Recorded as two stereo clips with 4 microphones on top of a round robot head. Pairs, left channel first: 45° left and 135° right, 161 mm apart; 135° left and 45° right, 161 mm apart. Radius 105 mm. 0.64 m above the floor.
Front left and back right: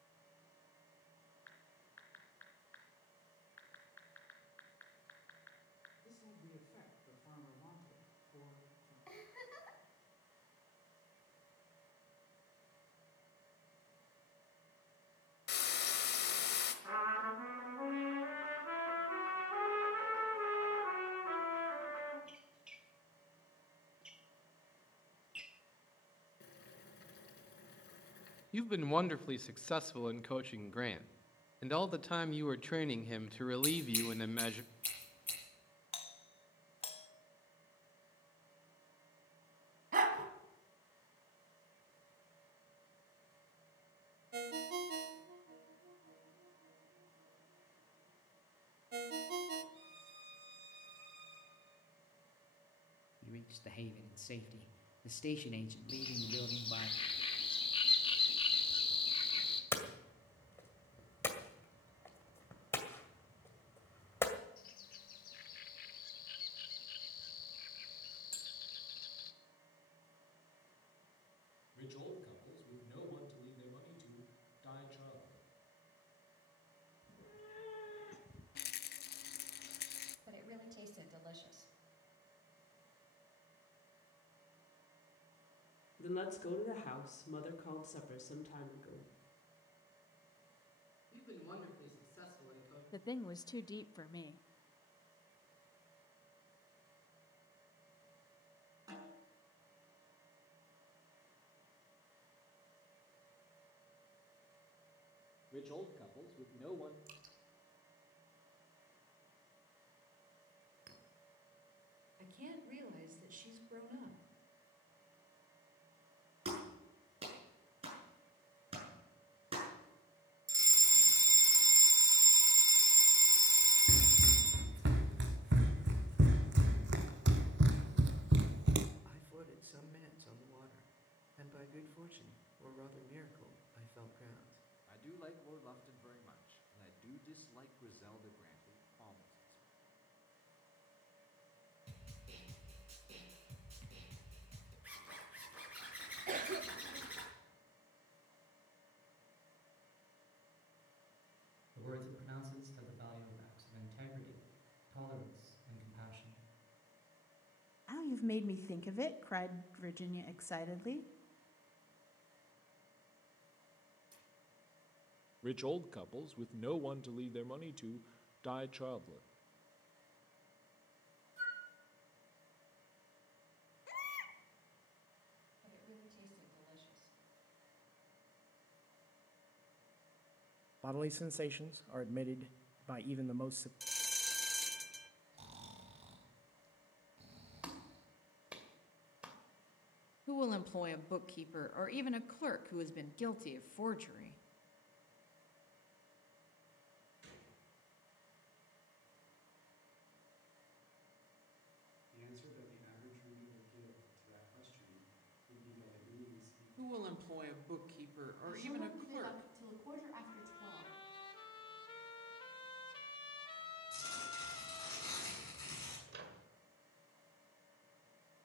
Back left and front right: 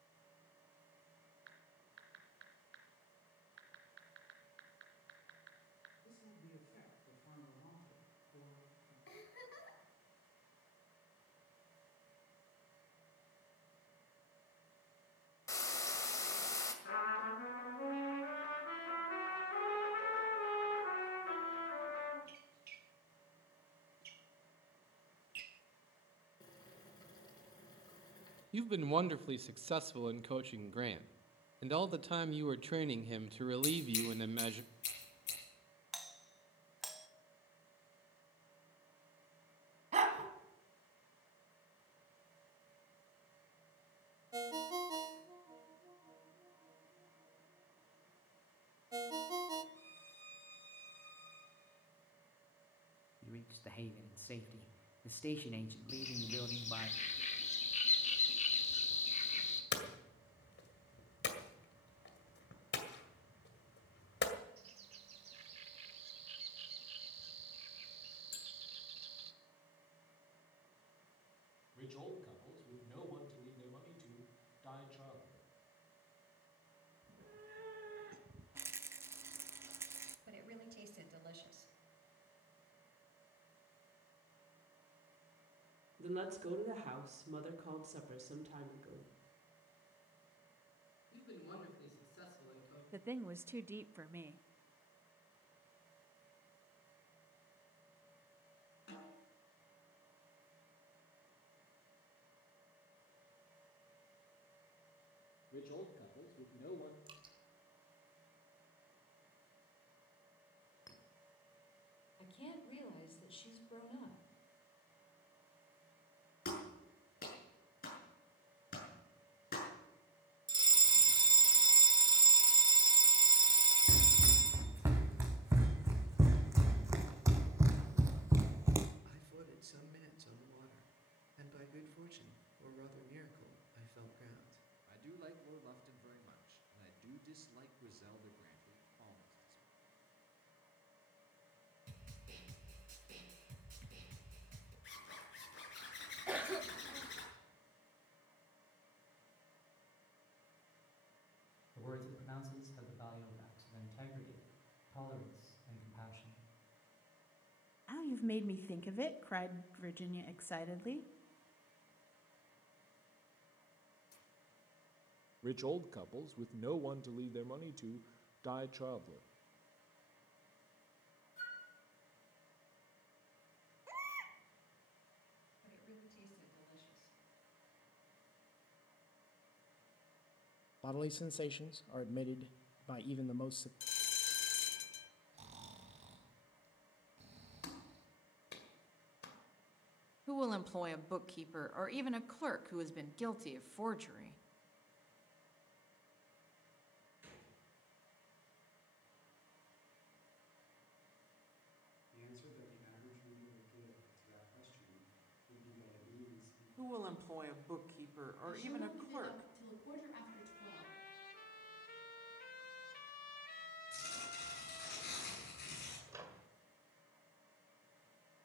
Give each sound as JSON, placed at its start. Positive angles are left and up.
{"t": 1.5, "sound": "typing on a keyboard", "azimuth_deg": -35, "distance_m": 3.0}
{"t": 6.0, "sound": "a woman speaking", "azimuth_deg": 110, "distance_m": 3.0}
{"t": 9.1, "sound": "a giggle", "azimuth_deg": 130, "distance_m": 4.0}
{"t": 15.5, "sound": "frying", "azimuth_deg": 65, "distance_m": 1.7}
{"t": 16.8, "sound": "a trumpet", "azimuth_deg": 150, "distance_m": 9.0}
{"t": 22.3, "sound": "a squeak", "azimuth_deg": -50, "distance_m": 0.6}
{"t": 26.4, "sound": "boiling", "azimuth_deg": 70, "distance_m": 3.5}
{"t": 28.5, "sound": "a man speaking", "azimuth_deg": -35, "distance_m": 0.6}
{"t": 33.6, "sound": "scissors", "azimuth_deg": 125, "distance_m": 7.5}
{"t": 35.9, "sound": "a doorbell", "azimuth_deg": 45, "distance_m": 1.5}
{"t": 39.9, "sound": "a dog barking", "azimuth_deg": -95, "distance_m": 1.8}
{"t": 44.3, "sound": "a ringtone", "azimuth_deg": -115, "distance_m": 1.0}
{"t": 49.7, "sound": "a violin", "azimuth_deg": -145, "distance_m": 4.0}
{"t": 53.2, "sound": "a man speaking", "azimuth_deg": 60, "distance_m": 1.3}
{"t": 55.9, "sound": "a bird", "azimuth_deg": 95, "distance_m": 2.0}
{"t": 59.7, "sound": "hammering", "azimuth_deg": 120, "distance_m": 1.9}
{"t": 64.6, "sound": "a bird", "azimuth_deg": 10, "distance_m": 0.5}
{"t": 68.3, "sound": "tapping", "azimuth_deg": 130, "distance_m": 2.5}
{"t": 71.8, "sound": "a man speaking", "azimuth_deg": 50, "distance_m": 3.5}
{"t": 77.0, "sound": "a cat meowing", "azimuth_deg": -5, "distance_m": 1.6}
{"t": 78.5, "sound": "a rattle", "azimuth_deg": 30, "distance_m": 0.8}
{"t": 80.3, "sound": "a woman speaking", "azimuth_deg": -70, "distance_m": 3.5}
{"t": 86.0, "sound": "a woman speaking", "azimuth_deg": 0, "distance_m": 1.6}
{"t": 91.1, "sound": "a man speaking", "azimuth_deg": 120, "distance_m": 9.5}
{"t": 92.9, "sound": "a woman speaking", "azimuth_deg": 10, "distance_m": 0.7}
{"t": 98.9, "sound": "a snare drum", "azimuth_deg": 155, "distance_m": 7.5}
{"t": 105.5, "sound": "a man speaking", "azimuth_deg": 130, "distance_m": 1.7}
{"t": 107.1, "sound": "dripping", "azimuth_deg": -105, "distance_m": 3.0}
{"t": 110.9, "sound": "a clink", "azimuth_deg": -155, "distance_m": 2.5}
{"t": 112.2, "sound": "a woman speaking", "azimuth_deg": -170, "distance_m": 3.0}
{"t": 116.5, "sound": "a clap", "azimuth_deg": 170, "distance_m": 7.0}
{"t": 120.5, "sound": "a fire alarm", "azimuth_deg": -80, "distance_m": 2.0}
{"t": 123.9, "sound": "running footsteps", "azimuth_deg": -115, "distance_m": 4.5}
{"t": 129.1, "sound": "a man speaking", "azimuth_deg": -55, "distance_m": 2.0}
{"t": 134.9, "sound": "a man speaking", "azimuth_deg": -35, "distance_m": 1.5}
{"t": 141.9, "sound": "a snare drum", "azimuth_deg": -80, "distance_m": 4.5}
{"t": 144.8, "sound": "a zipper", "azimuth_deg": 145, "distance_m": 7.0}
{"t": 146.3, "sound": "a cough", "azimuth_deg": -125, "distance_m": 0.9}
{"t": 151.8, "sound": "a man speaking", "azimuth_deg": -155, "distance_m": 4.5}
{"t": 157.9, "sound": "a woman speaking", "azimuth_deg": 85, "distance_m": 1.0}
{"t": 164.1, "sound": "a splash", "azimuth_deg": 160, "distance_m": 10.0}
{"t": 165.4, "sound": "a man speaking", "azimuth_deg": -60, "distance_m": 0.5}
{"t": 171.4, "sound": "a flute", "azimuth_deg": 180, "distance_m": 8.5}
{"t": 173.9, "sound": "a baby crying", "azimuth_deg": 30, "distance_m": 1.4}
{"t": 175.6, "sound": "a woman speaking", "azimuth_deg": 160, "distance_m": 5.5}
{"t": 180.8, "sound": "a man speaking", "azimuth_deg": 160, "distance_m": 0.6}
{"t": 183.8, "sound": "a bell", "azimuth_deg": 135, "distance_m": 0.8}
{"t": 185.3, "sound": "snoring", "azimuth_deg": -90, "distance_m": 2.0}
{"t": 187.6, "sound": "a clap", "azimuth_deg": 140, "distance_m": 2.5}
{"t": 190.3, "sound": "a woman speaking", "azimuth_deg": 45, "distance_m": 0.9}
{"t": 197.2, "sound": "a gunshot", "azimuth_deg": -120, "distance_m": 5.5}
{"t": 202.1, "sound": "a man speaking", "azimuth_deg": 175, "distance_m": 8.5}
{"t": 206.8, "sound": "a woman speaking", "azimuth_deg": -120, "distance_m": 1.7}
{"t": 208.4, "sound": "a woman speaking", "azimuth_deg": 150, "distance_m": 6.0}
{"t": 210.3, "sound": "a trumpet", "azimuth_deg": 105, "distance_m": 2.5}
{"t": 213.9, "sound": "tearing paper", "azimuth_deg": 115, "distance_m": 7.5}
{"t": 216.1, "sound": "a microwave", "azimuth_deg": -120, "distance_m": 1.9}